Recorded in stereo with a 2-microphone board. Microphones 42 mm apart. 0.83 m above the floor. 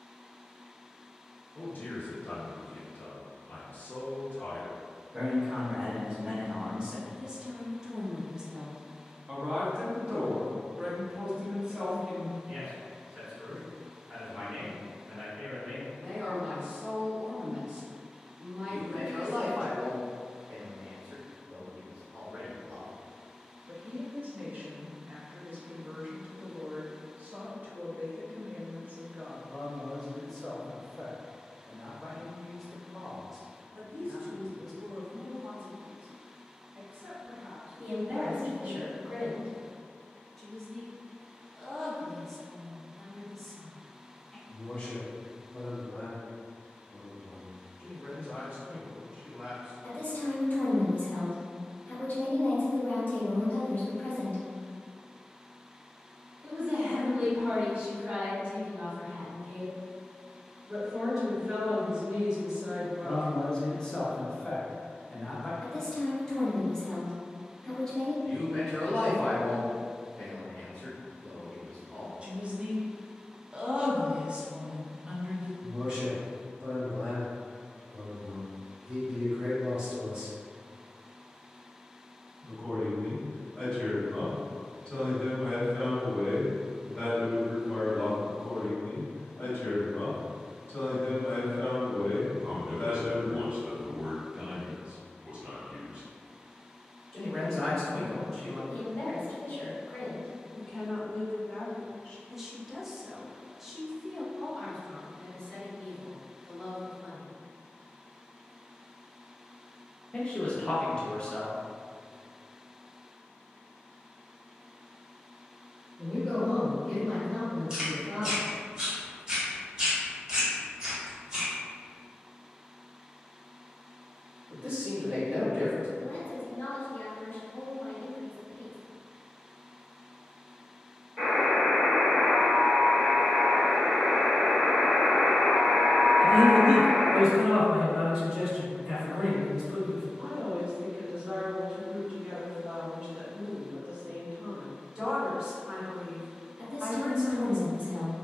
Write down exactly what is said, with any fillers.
Oh dear, said Tanuki-Yintani, I am so tired. Burning Conrad and his men-at-arms said that this time Tormund himself arrived at the door. Breton posted himself in. Yes, said Scrooge. That is my name, and I fear a name. They are my sole ornaments. My greatest life I will. Balin answered, though he was already loved. But he and his nation, after his conversion to the Lord, sought to obey the commandments of God. Love knows of itself, in fact, and not by any means the cause. But these truths was full of no consequence, except perhaps the embarrassed teacher grinned. She was the ugliest woman under the sun. Worship, let him laugh. She grins eyes twinkle, she laughs. At this time, tournament was held, at which many knights of the Round Table and others were present. It was a heavenly party, she cried, taking off her hat and cape. But Thornton fell on his knees beside the rock. Love was in itself, in fact, and not by. At this time, a tournament was held, at which many. You bet your life I won't, Balin answered, though he was all. She was the ugliest woman under the. Moshe, but I'm glad. He'd be a great loss to us. Accordingly, I cheered him up, telling him I had found a way that would require love. Accordingly, I cheered him up, telling him I had found a way that would once that the word diamonds was not used. Jenny Wren's eyes twinkled. She looked. The embarrassed Fisher grinned. You cannot live without it. As she does so, she feels all Armstrong and the setting evil, the love of money. I think she was talking to herself. When you go home, give my compliments to your father. But this seemed to make no difference. Lance's acknowledged the apparition hold my difference of peace. At the end of the week, I was cut off by a suggestion after Green was put with. I always think it desirable to group together flowers that bloom at the same time. Daughters, I believe. At this time,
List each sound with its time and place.
1.6 s a man speaking: 45° left (ahead or behind), 0.6 m
5.1 s a man speaking: 25° right (ahead or behind), 0.6 m
7.0 s a woman speaking: 15° right (ahead or behind), 0.5 m
9.3 s a man speaking: 25° right (ahead or behind), 0.8 m
12.5 s a man speaking: 25° right (ahead or behind), 2.0 m
15.9 s a woman speaking: 30° right (ahead or behind), 1.9 m
18.6 s a man speaking: 30° right (ahead or behind), 1.4 m
23.7 s a woman speaking: 45° right (ahead or behind), 0.6 m
29.5 s a man speaking: 5° left (ahead or behind), 0.8 m
33.7 s a woman speaking: 45° right (ahead or behind), 1.0 m
37.8 s a woman speaking: 30° right (ahead or behind), 1.9 m
40.4 s a woman speaking: 5° left (ahead or behind), 0.8 m
44.5 s a man speaking: 25° left (ahead or behind), 0.7 m
47.8 s a man speaking: 45° right (ahead or behind), 1.3 m
49.8 s a woman speaking: 50° left (ahead or behind), 1.0 m
56.4 s a woman speaking: 40° right (ahead or behind), 1.3 m
60.7 s a woman speaking: 10° right (ahead or behind), 1.5 m
63.0 s a man speaking: 20° left (ahead or behind), 0.6 m
65.6 s a woman speaking: 15° left (ahead or behind), 0.5 m
68.2 s a man speaking: 20° left (ahead or behind), 0.6 m
72.2 s a woman speaking: 25° right (ahead or behind), 0.5 m
75.6 s a man speaking: 20° right (ahead or behind), 1.5 m
82.4 s a man speaking: 25° left (ahead or behind), 1.9 m
88.2 s a man speaking: 70° left (ahead or behind), 1.0 m
92.4 s a man speaking: 35° right (ahead or behind), 1.0 m
97.1 s a man speaking: 10° left (ahead or behind), 1.6 m
98.7 s a woman speaking: 60° left (ahead or behind), 0.9 m
100.5 s a woman speaking: 20° left (ahead or behind), 0.6 m
102.3 s a woman speaking: 5° right (ahead or behind), 0.5 m
104.3 s a woman speaking: 20° left (ahead or behind), 1.5 m
110.1 s a man speaking: 25° left (ahead or behind), 0.7 m
116.0 s a woman speaking: centre (ahead or behind), 1.6 m
117.7 s chewing: 20° right (ahead or behind), 1.0 m
124.5 s a man speaking: 40° right (ahead or behind), 1.2 m
126.0 s a woman speaking: 50° left (ahead or behind), 0.7 m
131.2 s a buzzer: 5° left (ahead or behind), 1.5 m
136.2 s a man speaking: 10° right (ahead or behind), 1.5 m
140.2 s a woman speaking: 45° right (ahead or behind), 1.4 m
144.9 s a woman speaking: 15° right (ahead or behind), 1.4 m
146.6 s a woman speaking: 40° right (ahead or behind), 1.2 m